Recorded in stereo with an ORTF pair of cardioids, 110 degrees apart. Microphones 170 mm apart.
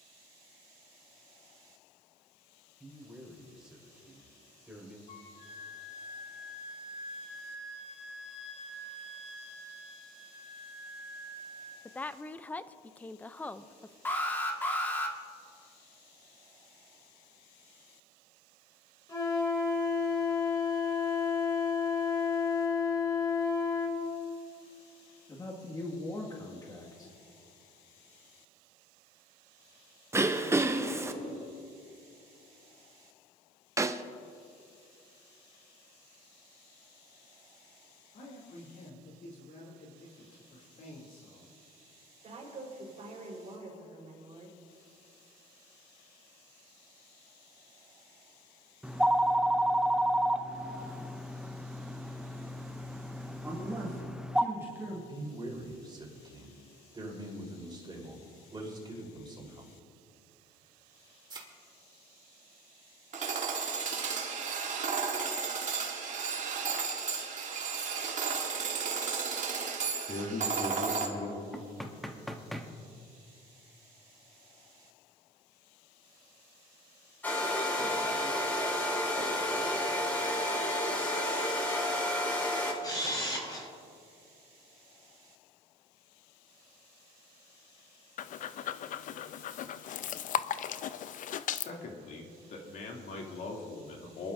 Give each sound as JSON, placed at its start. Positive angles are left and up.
{"t": 2.8, "sound": "a man speaking", "azimuth_deg": -5, "distance_m": 5.0}
{"t": 5.1, "sound": "a flute", "azimuth_deg": 45, "distance_m": 3.5}
{"t": 11.8, "sound": "a woman speaking", "azimuth_deg": 10, "distance_m": 0.5}
{"t": 14.1, "sound": "an alarm", "azimuth_deg": 10, "distance_m": 1.8}
{"t": 19.1, "sound": "a flute", "azimuth_deg": 20, "distance_m": 5.0}
{"t": 25.3, "sound": "a man speaking", "azimuth_deg": 20, "distance_m": 2.0}
{"t": 30.1, "sound": "throat clearing", "azimuth_deg": -15, "distance_m": 0.8}
{"t": 33.8, "sound": "a snare drum", "azimuth_deg": -15, "distance_m": 0.6}
{"t": 38.1, "sound": "a man speaking", "azimuth_deg": 50, "distance_m": 3.0}
{"t": 42.2, "sound": "a woman speaking", "azimuth_deg": -40, "distance_m": 4.5}
{"t": 48.8, "sound": "a phone ringing", "azimuth_deg": -5, "distance_m": 0.6}
{"t": 53.4, "sound": "a man speaking", "azimuth_deg": -15, "distance_m": 2.0}
{"t": 55.1, "sound": "a man speaking", "azimuth_deg": -25, "distance_m": 5.0}
{"t": 61.3, "sound": "a thud", "azimuth_deg": -25, "distance_m": 1.9}
{"t": 63.1, "sound": "hammering", "azimuth_deg": -45, "distance_m": 1.6}
{"t": 70.1, "sound": "a man speaking", "azimuth_deg": 30, "distance_m": 2.5}
{"t": 71.5, "sound": "knocking", "azimuth_deg": 0, "distance_m": 1.0}
{"t": 77.2, "sound": "a hair dryer", "azimuth_deg": 10, "distance_m": 5.5}
{"t": 82.8, "sound": "a camera shutter", "azimuth_deg": 25, "distance_m": 5.5}
{"t": 88.2, "sound": "breathing", "azimuth_deg": 50, "distance_m": 0.5}
{"t": 91.6, "sound": "a man speaking", "azimuth_deg": 50, "distance_m": 2.5}